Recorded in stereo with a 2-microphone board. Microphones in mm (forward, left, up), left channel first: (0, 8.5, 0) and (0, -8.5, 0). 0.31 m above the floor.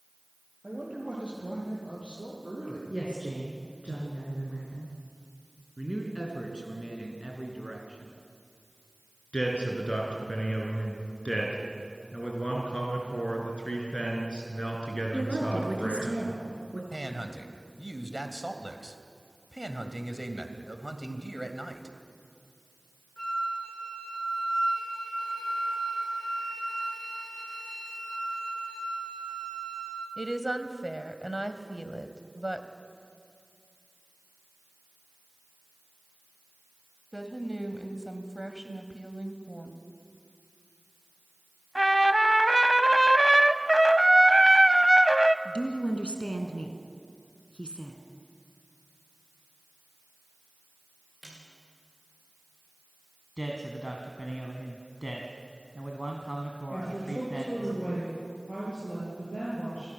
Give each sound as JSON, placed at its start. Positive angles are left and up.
{"t": 0.6, "sound": "a man speaking", "side_deg": -70, "distance_m": 9.5}
{"t": 2.9, "sound": "a woman speaking", "side_deg": -65, "distance_m": 5.0}
{"t": 5.8, "sound": "a man speaking", "side_deg": -50, "distance_m": 3.5}
{"t": 9.3, "sound": "a man speaking", "side_deg": 70, "distance_m": 5.0}
{"t": 15.1, "sound": "a woman speaking", "side_deg": -75, "distance_m": 5.0}
{"t": 16.9, "sound": "a man speaking", "side_deg": 5, "distance_m": 1.9}
{"t": 23.2, "sound": "a flute", "side_deg": 50, "distance_m": 2.5}
{"t": 30.2, "sound": "a woman speaking", "side_deg": -30, "distance_m": 1.6}
{"t": 37.1, "sound": "a woman speaking", "side_deg": -30, "distance_m": 2.0}
{"t": 41.8, "sound": "a trumpet", "side_deg": -10, "distance_m": 0.8}
{"t": 45.5, "sound": "a woman speaking", "side_deg": 70, "distance_m": 2.5}
{"t": 51.2, "sound": "a snare drum", "side_deg": 5, "distance_m": 9.5}
{"t": 53.4, "sound": "a man speaking", "side_deg": -10, "distance_m": 2.5}
{"t": 56.7, "sound": "a woman speaking", "side_deg": 60, "distance_m": 7.5}